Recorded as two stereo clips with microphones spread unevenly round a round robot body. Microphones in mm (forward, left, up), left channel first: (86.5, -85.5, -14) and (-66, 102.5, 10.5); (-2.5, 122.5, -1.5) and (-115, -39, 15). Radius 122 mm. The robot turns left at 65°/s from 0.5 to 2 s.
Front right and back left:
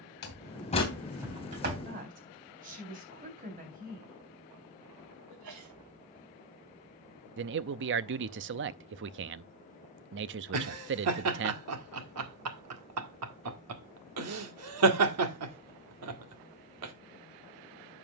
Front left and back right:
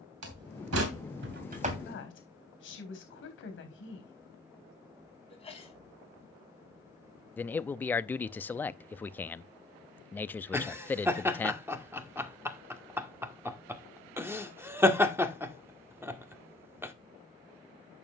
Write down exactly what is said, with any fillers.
But she was quicker than he. Then it will be our duty to select, if we can, natures which are fitted for the tent.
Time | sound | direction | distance
0.2 | a door slam | 105° right | 2.5 m
1.8 | a woman speaking | 80° left | 4 m
5.3 | a sneeze | 115° left | 4.5 m
7.4 | a man speaking | 125° left | 0.6 m
10.5 | laughter | 155° left | 1.7 m